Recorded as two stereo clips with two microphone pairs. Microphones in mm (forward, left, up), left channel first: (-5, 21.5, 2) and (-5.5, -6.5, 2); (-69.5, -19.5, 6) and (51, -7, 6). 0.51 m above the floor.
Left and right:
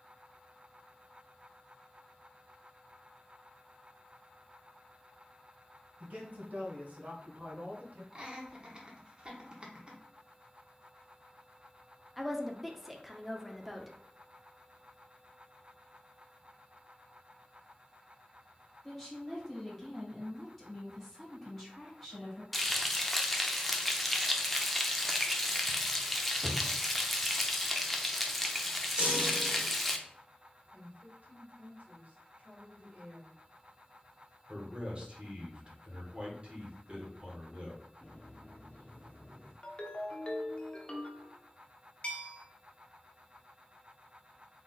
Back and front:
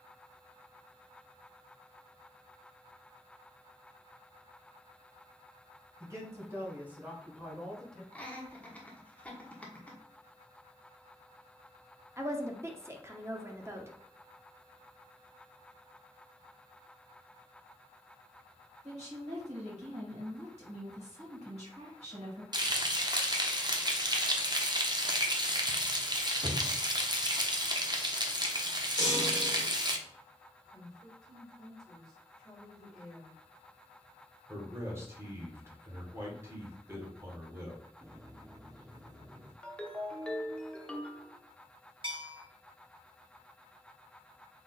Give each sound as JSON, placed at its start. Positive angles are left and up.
{"t": 6.0, "sound": "a man speaking", "azimuth_deg": -55, "distance_m": 2.0}
{"t": 8.1, "sound": "laughter", "azimuth_deg": -105, "distance_m": 1.2}
{"t": 12.2, "sound": "a woman speaking", "azimuth_deg": -15, "distance_m": 0.7}
{"t": 18.8, "sound": "a woman speaking", "azimuth_deg": 0, "distance_m": 2.5}
{"t": 22.5, "sound": "frying", "azimuth_deg": 0, "distance_m": 0.7}
{"t": 29.0, "sound": "a chime", "azimuth_deg": -125, "distance_m": 1.3}
{"t": 30.6, "sound": "a woman speaking", "azimuth_deg": -90, "distance_m": 1.9}
{"t": 34.5, "sound": "a man speaking", "azimuth_deg": -55, "distance_m": 1.7}
{"t": 38.0, "sound": "footsteps", "azimuth_deg": 70, "distance_m": 0.7}
{"t": 39.6, "sound": "a ringtone", "azimuth_deg": 110, "distance_m": 0.7}
{"t": 42.0, "sound": "a bell", "azimuth_deg": 50, "distance_m": 0.8}